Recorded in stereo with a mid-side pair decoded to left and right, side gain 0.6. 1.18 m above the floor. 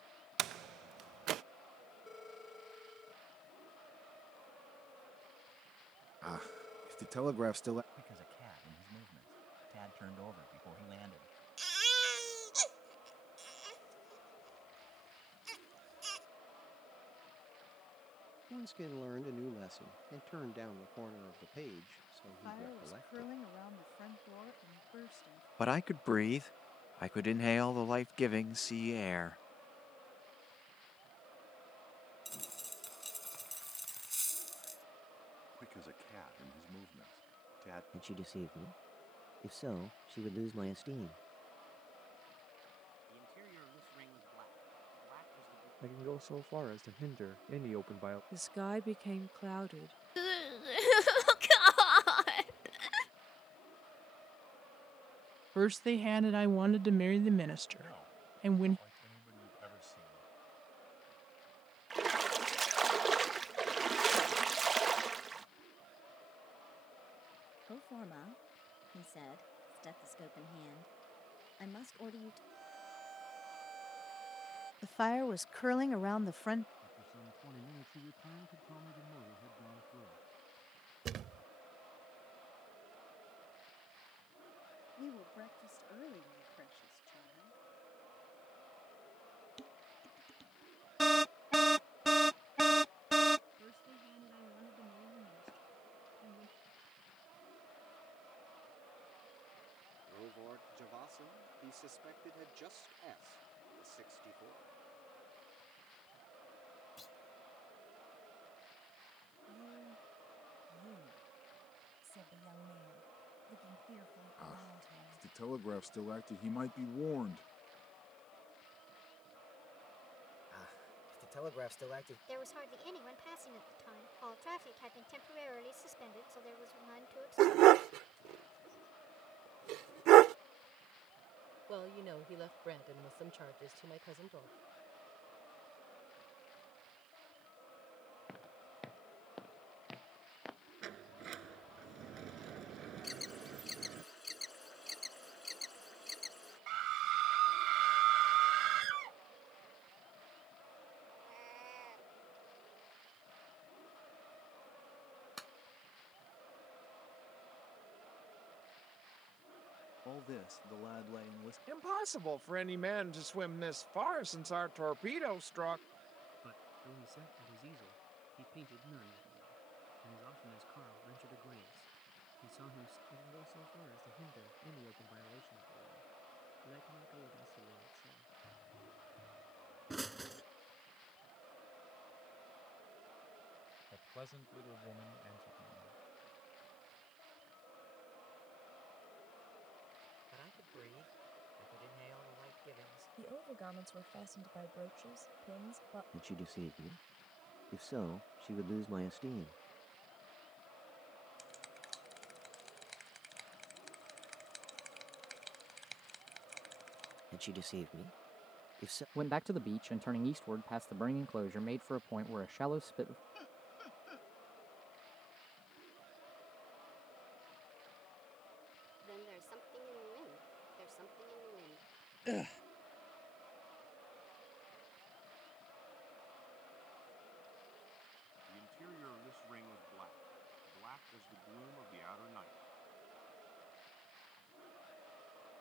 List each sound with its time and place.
0.4 s a door slam: 55° right
2.1 s a phone ringing: 20° left
6.2 s a man speaking: 25° right
7.9 s a man speaking: 45° right
11.6 s a baby crying: 25° right
18.5 s a man speaking: 5° left
22.3 s a woman speaking: 65° left
25.6 s a man speaking: 35° left
32.2 s a dropped coin: straight ahead
35.5 s a man speaking: straight ahead
37.9 s a man speaking: 5° right
43.1 s a man speaking: 70° right
45.8 s a man speaking: 45° right
48.3 s a woman speaking: 15° right
50.2 s crying: 30° left
55.5 s a woman speaking: 30° right
57.8 s a man speaking: straight ahead
61.9 s a splash: 30° right
67.7 s a woman speaking: 30° left
72.5 s a violin: 30° right
74.8 s a woman speaking: 15° left
76.8 s a man speaking: 15° left
81.0 s a thud: 50° right
85.0 s a woman speaking: 55° left
89.6 s dishes clattering: 15° right
91.0 s an alarm: 5° right
93.6 s a woman speaking: 40° right
95.5 s tapping: 10° left
100.1 s a man speaking: 65° right
107.0 s a clunk: 15° left
109.5 s a woman speaking: 35° right
114.4 s a man speaking: 30° left
120.5 s a man speaking: 20° left
122.3 s a woman speaking: straight ahead
127.4 s a dog barking: 65° right
131.7 s a woman speaking: 60° right
138.3 s footsteps: 10° left
140.8 s a sliding door: 50° right
143.0 s an alarm: 15° left
146.7 s a scream: 60° right
151.1 s a cat meowing: 50° right
155.4 s a clap: straight ahead
160.1 s a man speaking: 60° left
161.7 s a woman speaking: 30° right
166.4 s a man speaking: 30° right
173.1 s a man speaking: 10° left
178.4 s a pop: 10° right
183.9 s a man speaking: 15° left
190.3 s a man speaking: 40° right
193.2 s a woman speaking: 25° right
196.1 s a man speaking: 10° right
201.4 s a finger snap: 5° right
207.3 s a man speaking: 35° right
209.2 s a man speaking: 15° right
213.3 s laughter: 25° left
219.0 s a woman speaking: 30° right
222.2 s a gasp: 10° left
228.5 s a man speaking: 30° right